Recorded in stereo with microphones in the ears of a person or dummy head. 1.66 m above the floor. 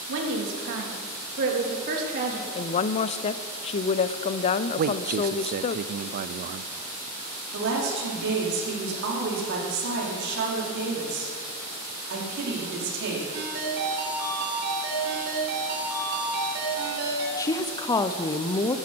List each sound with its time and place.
0.1 s a woman speaking: 75° right (ahead or behind), 3 m; by 2.5 s 45° right (ahead or behind), 3 m
2.5 s a woman speaking: 40° left (ahead or behind), 0.6 m
4.8 s a man speaking: 50° right (ahead or behind), 0.6 m
7.5 s a woman speaking: 65° right (ahead or behind), 4.5 m
13.3 s a ringtone: 65° right (ahead or behind), 4 m
17.4 s a woman speaking: 20° left (ahead or behind), 0.5 m